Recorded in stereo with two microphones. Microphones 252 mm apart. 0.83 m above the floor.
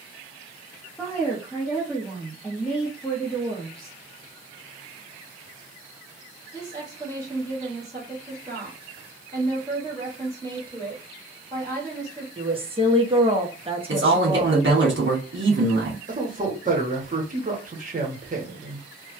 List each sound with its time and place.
1.0 s a woman speaking: 5° left (ahead or behind), 1.1 m
6.5 s a woman speaking: 10° left (ahead or behind), 1.7 m
12.4 s a woman speaking: 20° right (ahead or behind), 0.8 m
13.9 s a man speaking: 50° right (ahead or behind), 1.4 m
16.1 s a man speaking: 30° right (ahead or behind), 1.1 m